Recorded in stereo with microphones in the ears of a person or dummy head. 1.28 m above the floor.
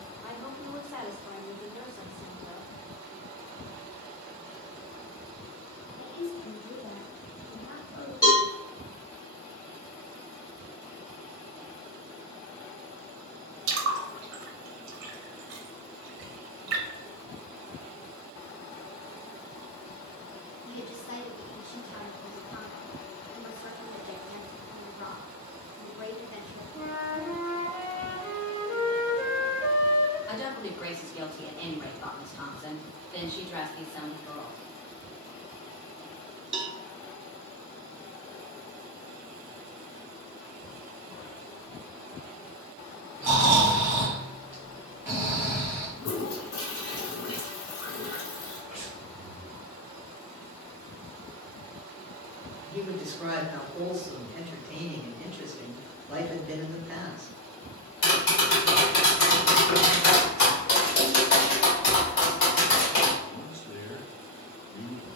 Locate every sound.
0.2 s a woman speaking: 10° right (ahead or behind), 1.8 m
6.0 s a woman speaking: 70° left (ahead or behind), 1.3 m
8.2 s a cowbell: 20° left (ahead or behind), 1.4 m
13.7 s a splash: 60° right (ahead or behind), 0.6 m
20.6 s a woman speaking: 55° left (ahead or behind), 1.1 m
26.7 s a flute: 20° right (ahead or behind), 1.8 m
30.3 s a woman speaking: 10° left (ahead or behind), 1.9 m
36.5 s a cowbell: 5° left (ahead or behind), 0.5 m
43.2 s snoring: 20° right (ahead or behind), 0.8 m
46.0 s a toilet flushing: 65° left (ahead or behind), 1.1 m
48.7 s breathing: 5° right (ahead or behind), 1.6 m
52.6 s a man speaking: 15° right (ahead or behind), 1.6 m
58.0 s tapping: 55° left (ahead or behind), 1.4 m
63.3 s a man speaking: 35° left (ahead or behind), 0.7 m